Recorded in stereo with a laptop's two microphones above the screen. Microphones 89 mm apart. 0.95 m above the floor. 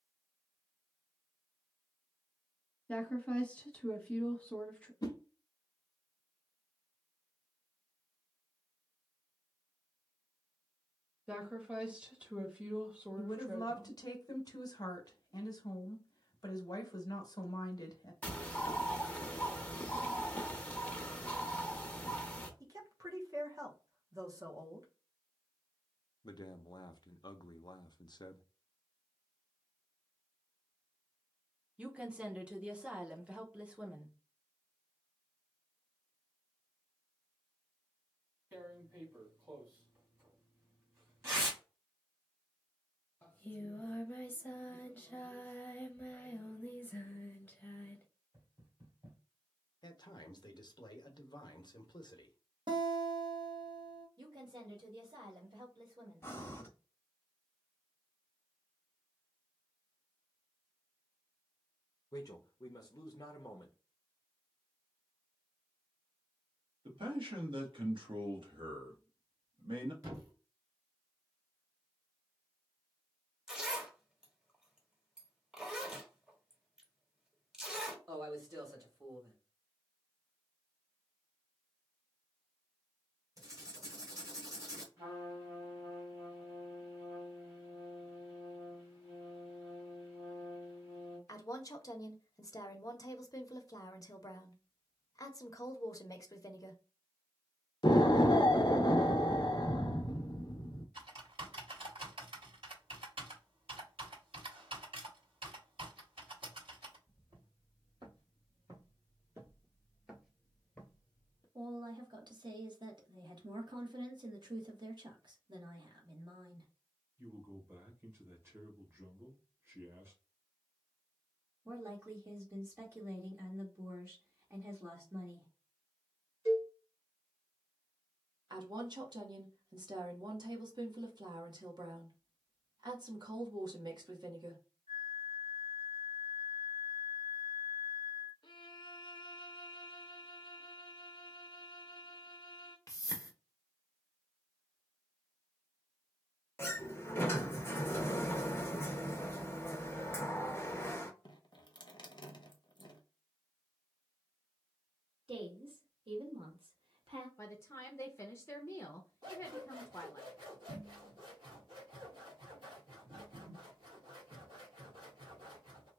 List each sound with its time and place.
2.9 s a woman speaking: 15° left (ahead or behind), 1.2 m
5.0 s a whoosh: 45° left (ahead or behind), 0.6 m
11.3 s a woman speaking: 10° right (ahead or behind), 1.4 m
13.2 s a woman speaking: 45° left (ahead or behind), 1.1 m
18.2 s a bird: 15° left (ahead or behind), 0.6 m
22.6 s a woman speaking: 40° right (ahead or behind), 0.9 m
26.2 s a man speaking: 50° left (ahead or behind), 0.5 m
31.8 s a woman speaking: 15° right (ahead or behind), 0.7 m
38.5 s tearing paper: 35° right (ahead or behind), 1.8 m
43.2 s singing: 20° left (ahead or behind), 0.6 m
48.3 s knocking: 45° right (ahead or behind), 1.6 m
49.8 s a man speaking: 55° left (ahead or behind), 0.8 m
52.7 s a guitar: 60° right (ahead or behind), 1.2 m
54.2 s a woman speaking: 55° right (ahead or behind), 1.6 m
56.2 s breathing: 25° left (ahead or behind), 0.9 m
62.1 s a man speaking: 40° left (ahead or behind), 0.6 m
66.8 s a man speaking: 70° right (ahead or behind), 1.2 m
70.0 s a thud: 40° right (ahead or behind), 1.5 m
73.5 s a zipper: 5° right (ahead or behind), 1.3 m
78.1 s a man speaking: 40° right (ahead or behind), 1.5 m
83.4 s writing: 40° right (ahead or behind), 1.2 m
85.0 s a trumpet: 35° right (ahead or behind), 1.4 m
91.3 s a woman speaking: 40° left (ahead or behind), 0.8 m
97.8 s an explosion: 50° left (ahead or behind), 0.7 m
101.0 s typing on a keyboard: 90° right, 1.7 m
107.1 s footsteps: 65° right (ahead or behind), 2 m; by 111.5 s 35° left (ahead or behind), 1.1 m
111.5 s a woman speaking: 55° right (ahead or behind), 1.2 m
117.2 s a man speaking: 25° right (ahead or behind), 1.1 m
121.7 s a woman speaking: 25° right (ahead or behind), 1.2 m
126.5 s a cowbell: 35° right (ahead or behind), 1.6 m
128.5 s a woman speaking: 55° right (ahead or behind), 1.1 m
134.9 s a flute: 75° right (ahead or behind), 1.3 m
138.4 s a violin: 60° left (ahead or behind), 0.6 m
142.9 s a whoosh: 35° left (ahead or behind), 0.9 m
146.6 s a sliding door: 25° left (ahead or behind), 0.8 m
151.2 s dripping: 55° left (ahead or behind), 0.6 m
155.3 s a woman speaking: 80° right, 1.4 m
157.4 s a woman speaking: 30° left (ahead or behind), 0.5 m
159.2 s scissors: 65° right (ahead or behind), 1.5 m